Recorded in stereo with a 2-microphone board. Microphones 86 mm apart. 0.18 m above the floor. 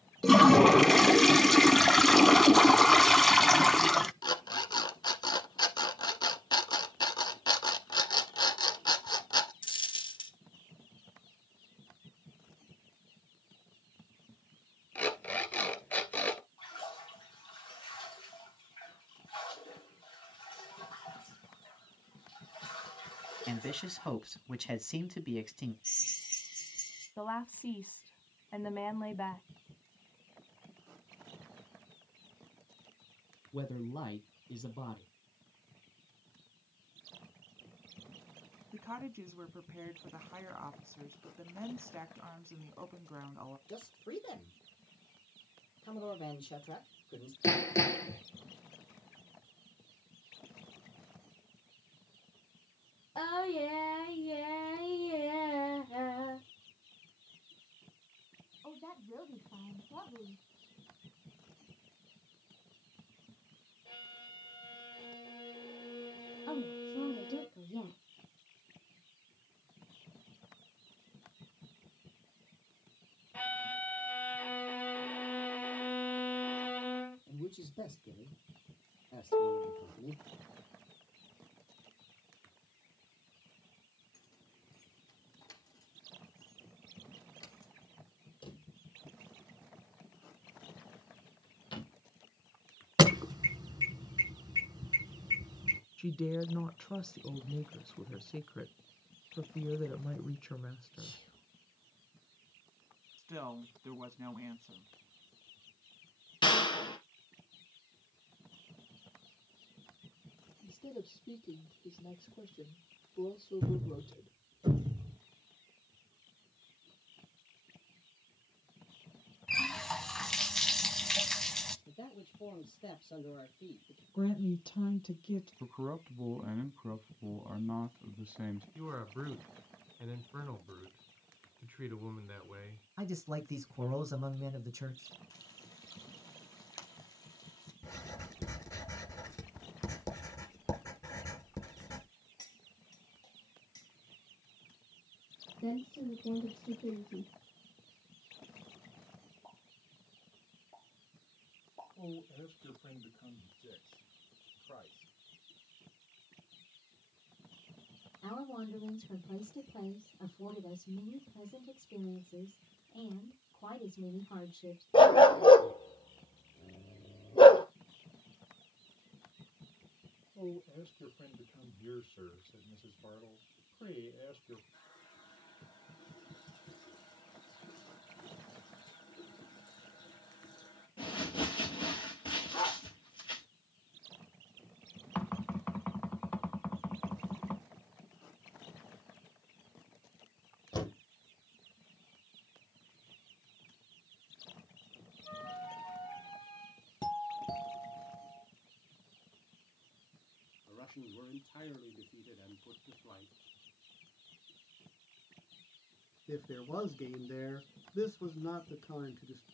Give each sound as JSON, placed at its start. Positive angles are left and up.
{"t": 0.2, "sound": "a toilet flushing", "side_deg": 5, "distance_m": 0.5}
{"t": 4.2, "sound": "an alarm clock", "side_deg": 60, "distance_m": 1.0}
{"t": 9.6, "sound": "a dropped coin", "side_deg": 80, "distance_m": 1.2}
{"t": 14.9, "sound": "an alarm clock", "side_deg": 20, "distance_m": 1.8}
{"t": 16.6, "sound": "a splash", "side_deg": 85, "distance_m": 4.0}
{"t": 23.5, "sound": "a man speaking", "side_deg": -5, "distance_m": 1.5}
{"t": 25.8, "sound": "a drill", "side_deg": 60, "distance_m": 7.0}
{"t": 27.2, "sound": "a woman speaking", "side_deg": 20, "distance_m": 1.1}
{"t": 33.5, "sound": "a man speaking", "side_deg": 65, "distance_m": 3.5}
{"t": 38.7, "sound": "a woman speaking", "side_deg": -30, "distance_m": 1.4}
{"t": 43.7, "sound": "a man speaking", "side_deg": 75, "distance_m": 5.0}
{"t": 47.4, "sound": "hammering", "side_deg": 35, "distance_m": 1.8}
{"t": 53.1, "sound": "singing", "side_deg": 85, "distance_m": 4.5}
{"t": 58.6, "sound": "a woman speaking", "side_deg": 25, "distance_m": 1.6}
{"t": 63.9, "sound": "a violin", "side_deg": 65, "distance_m": 3.5}
{"t": 66.5, "sound": "a woman speaking", "side_deg": 60, "distance_m": 4.0}
{"t": 73.3, "sound": "a violin", "side_deg": 20, "distance_m": 0.6}
{"t": 77.3, "sound": "a man speaking", "side_deg": 70, "distance_m": 6.0}
{"t": 79.3, "sound": "a piano", "side_deg": 80, "distance_m": 5.0}
{"t": 84.1, "sound": "keys jangling", "side_deg": 45, "distance_m": 3.0}
{"t": 88.4, "sound": "a drawer", "side_deg": 75, "distance_m": 4.0}
{"t": 93.0, "sound": "an alarm", "side_deg": -55, "distance_m": 2.5}
{"t": 96.0, "sound": "a woman speaking", "side_deg": 10, "distance_m": 2.0}
{"t": 101.0, "sound": "whispering", "side_deg": 75, "distance_m": 8.0}
{"t": 103.2, "sound": "a woman speaking", "side_deg": -35, "distance_m": 1.8}
{"t": 106.4, "sound": "a clap", "side_deg": 70, "distance_m": 4.0}
{"t": 110.6, "sound": "a woman speaking", "side_deg": 70, "distance_m": 8.0}
{"t": 113.6, "sound": "a thud", "side_deg": -60, "distance_m": 0.8}
{"t": 119.5, "sound": "a running tap", "side_deg": 5, "distance_m": 0.8}
{"t": 121.9, "sound": "a man speaking", "side_deg": 70, "distance_m": 4.5}
{"t": 124.1, "sound": "a woman speaking", "side_deg": 75, "distance_m": 3.5}
{"t": 125.6, "sound": "a man speaking", "side_deg": -15, "distance_m": 1.3}
{"t": 128.8, "sound": "a man speaking", "side_deg": -20, "distance_m": 1.6}
{"t": 133.0, "sound": "a man speaking", "side_deg": -35, "distance_m": 1.9}
{"t": 135.3, "sound": "frying", "side_deg": 50, "distance_m": 2.5}
{"t": 137.8, "sound": "writing", "side_deg": 40, "distance_m": 3.0}
{"t": 142.4, "sound": "cutlery clinking", "side_deg": 55, "distance_m": 2.5}
{"t": 145.6, "sound": "a woman speaking", "side_deg": 65, "distance_m": 3.5}
{"t": 149.4, "sound": "a pop", "side_deg": 50, "distance_m": 3.0}
{"t": 152.0, "sound": "a man speaking", "side_deg": 75, "distance_m": 9.5}
{"t": 153.6, "sound": "a man speaking", "side_deg": 60, "distance_m": 9.0}
{"t": 158.2, "sound": "a woman speaking", "side_deg": 60, "distance_m": 6.0}
{"t": 164.9, "sound": "a dog barking", "side_deg": 80, "distance_m": 1.3}
{"t": 170.3, "sound": "a man speaking", "side_deg": 75, "distance_m": 5.5}
{"t": 174.7, "sound": "a running tap", "side_deg": 55, "distance_m": 8.5}
{"t": 181.0, "sound": "crumpling", "side_deg": 80, "distance_m": 9.5}
{"t": 182.5, "sound": "a dog barking", "side_deg": 80, "distance_m": 4.0}
{"t": 185.2, "sound": "knocking", "side_deg": 20, "distance_m": 0.9}
{"t": 190.7, "sound": "a door slam", "side_deg": 50, "distance_m": 4.5}
{"t": 195.2, "sound": "a flute", "side_deg": 60, "distance_m": 4.5}
{"t": 197.0, "sound": "a doorbell", "side_deg": 60, "distance_m": 3.5}
{"t": 200.7, "sound": "a man speaking", "side_deg": 65, "distance_m": 4.0}
{"t": 206.3, "sound": "a man speaking", "side_deg": 35, "distance_m": 2.5}